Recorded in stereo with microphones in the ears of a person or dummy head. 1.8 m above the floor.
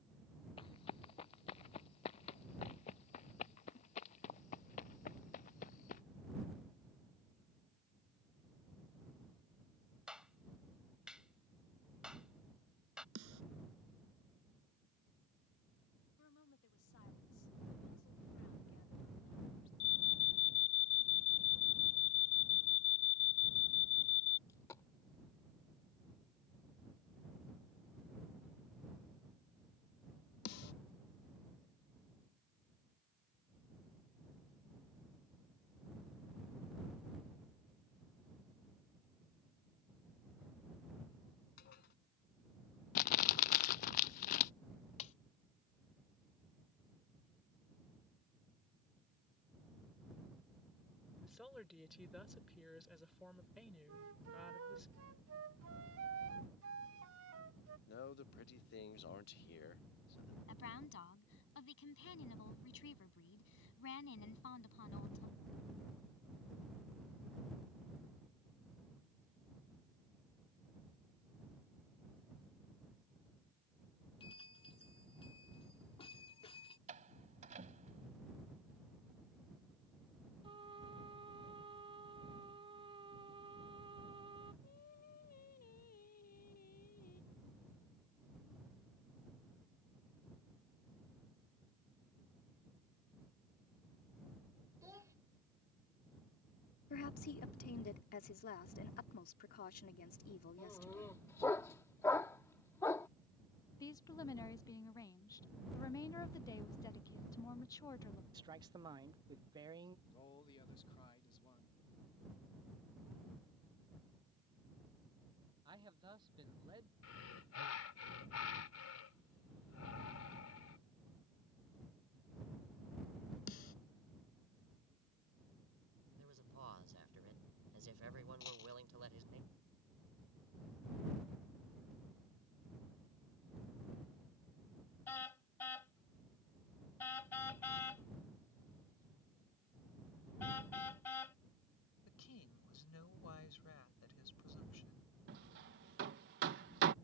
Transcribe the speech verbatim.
The solar deity thus appears as a form of Anu, god of the sky. No, the pretty things aren't here. A brown dog, of the companionable retriever breed, ran in and fawned upon old Tom. Perhaps he obtained it as his last and utmost precaution against evil yesterday. These preliminaries being arranged, the remainder of the day was dedicated to more mature deliberation. Strikes the mind with varying. All the others cried as one. I have thus been led. There was a pause after it, as if everyone were willing to let his name. The king was no wise wrath at his presumption.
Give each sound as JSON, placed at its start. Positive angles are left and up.
{"t": 0.6, "sound": "running footsteps", "side_deg": 30}
{"t": 10.1, "sound": "a clap", "side_deg": -5}
{"t": 13.2, "sound": "a snare drum", "side_deg": -75}
{"t": 16.2, "sound": "a woman speaking", "side_deg": 75}
{"t": 19.8, "sound": "an alarm", "side_deg": 55}
{"t": 24.5, "sound": "a dropped coin", "side_deg": 15}
{"t": 30.4, "sound": "a snare drum", "side_deg": 60}
{"t": 41.6, "sound": "dishes clattering", "side_deg": 55}
{"t": 43.0, "sound": "crumpling", "side_deg": 45}
{"t": 45.0, "sound": "breaking glass", "side_deg": 40}
{"t": 51.2, "sound": "a woman speaking", "side_deg": 0}
{"t": 53.9, "sound": "a flute", "side_deg": -75}
{"t": 57.9, "sound": "a man speaking", "side_deg": 60}
{"t": 60.5, "sound": "a woman speaking", "side_deg": 70}
{"t": 74.2, "sound": "a bell", "side_deg": 30}
{"t": 76.9, "sound": "a door slam", "side_deg": -40}
{"t": 80.4, "sound": "a trumpet", "side_deg": -25}
{"t": 84.6, "sound": "singing", "side_deg": 50}
{"t": 94.8, "sound": "a child speaking", "side_deg": -15}
{"t": 96.9, "sound": "a woman speaking", "side_deg": 50}
{"t": 100.6, "sound": "a dog barking", "side_deg": 10}
{"t": 103.8, "sound": "a woman speaking", "side_deg": 20}
{"t": 108.3, "sound": "a man speaking", "side_deg": -20}
{"t": 110.1, "sound": "a man speaking", "side_deg": 30}
{"t": 115.7, "sound": "a man speaking", "side_deg": -25}
{"t": 117.0, "sound": "breathing", "side_deg": 85}
{"t": 123.5, "sound": "a snare drum", "side_deg": 50}
{"t": 126.2, "sound": "a man speaking", "side_deg": -80}
{"t": 128.4, "sound": "a dropped coin", "side_deg": 25}
{"t": 135.1, "sound": "a car horn", "side_deg": 15}
{"t": 142.1, "sound": "a woman speaking", "side_deg": 85}
{"t": 145.3, "sound": "hammering", "side_deg": -55}